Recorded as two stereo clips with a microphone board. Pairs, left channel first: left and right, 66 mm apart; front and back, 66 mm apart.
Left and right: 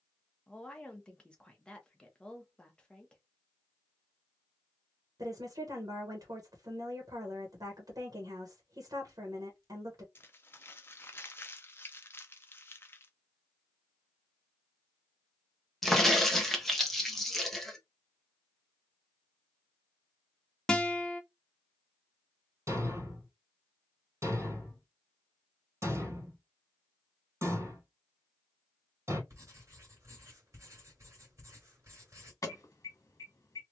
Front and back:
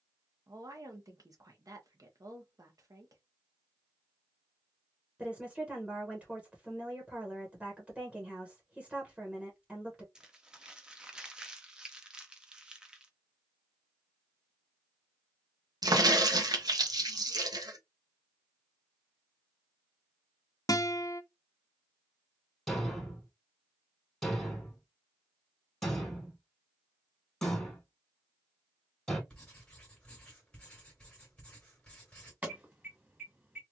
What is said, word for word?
Oh, I don't think he's quite that forgetful, laughed Frank. But as Mister Dunbar went towards the familiar parlor at the back of the banking house, he stopped for a minute and looked at...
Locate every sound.
0.5 s a woman speaking: 165° left, 1.0 m
5.2 s a woman speaking: 105° right, 1.2 m
10.2 s crumpling: 110° left, 0.6 m
15.8 s a crack: straight behind, 0.9 m
20.7 s a guitar: 15° left, 0.5 m
22.7 s a thud: 80° right, 2.5 m
29.3 s writing: 70° right, 1.9 m
32.4 s an alarm: 115° left, 1.7 m